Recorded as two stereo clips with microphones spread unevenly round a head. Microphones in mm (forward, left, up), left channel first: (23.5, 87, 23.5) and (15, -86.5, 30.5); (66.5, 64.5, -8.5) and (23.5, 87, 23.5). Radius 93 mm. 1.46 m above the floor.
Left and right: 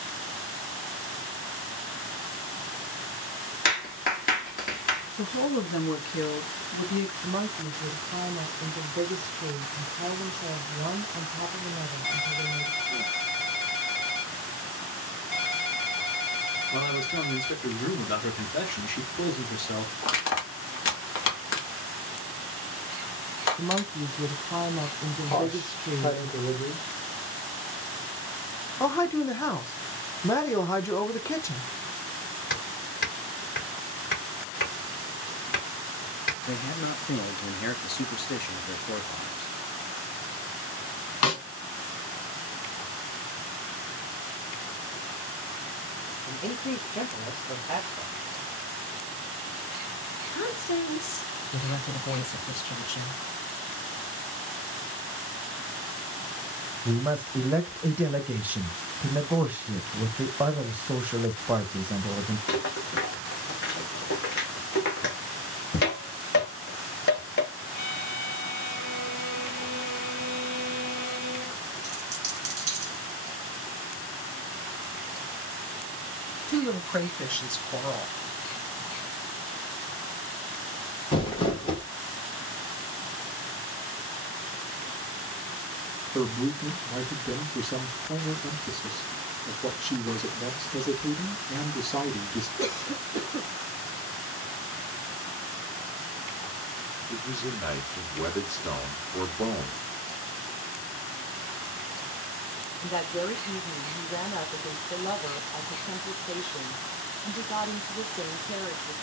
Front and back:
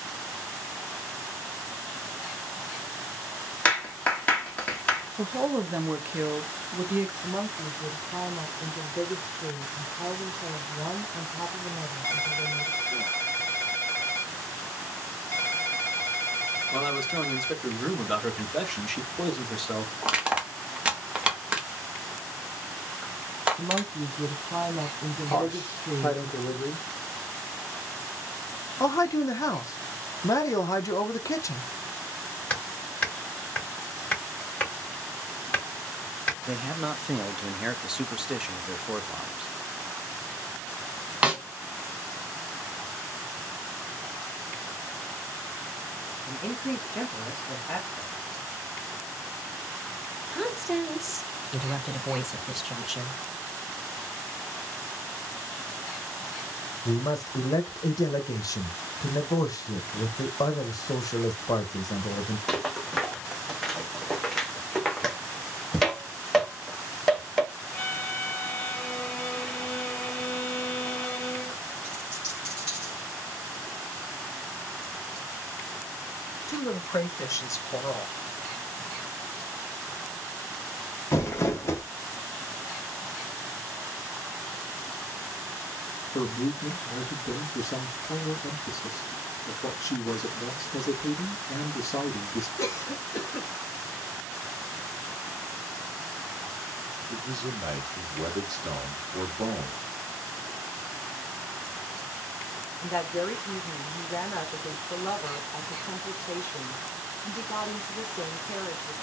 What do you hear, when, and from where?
3.6 s a clap: 45° left, 2 m
5.2 s a woman speaking: 95° left, 0.8 m
7.2 s a woman speaking: 145° right, 0.7 m
12.0 s a ringtone: 40° left, 1.2 m
16.7 s a man speaking: 50° left, 1.4 m
20.0 s crushing: 80° left, 1.1 m
23.6 s a woman speaking: straight behind, 0.7 m
25.3 s a man speaking: 20° left, 1.3 m
28.8 s a man speaking: 10° left, 0.7 m
32.5 s hammering: 45° left, 2.5 m
36.5 s a man speaking: 60° left, 0.7 m
41.2 s a snare drum: 95° left, 1.1 m
46.2 s a man speaking: 40° left, 1.8 m
50.3 s a woman speaking: 85° left, 0.9 m
56.9 s a man speaking: 10° right, 0.8 m
62.5 s a rattle: 55° left, 1.2 m
67.7 s a violin: 60° left, 0.9 m
71.8 s a dropped coin: 145° right, 1.4 m
76.5 s a woman speaking: 5° left, 1.3 m
81.1 s crumpling: 30° left, 1.0 m
86.1 s a man speaking: 5° right, 1.8 m
92.6 s a cough: 15° left, 1.7 m
97.1 s a man speaking: 160° left, 1.1 m
102.8 s a woman speaking: 25° left, 1.7 m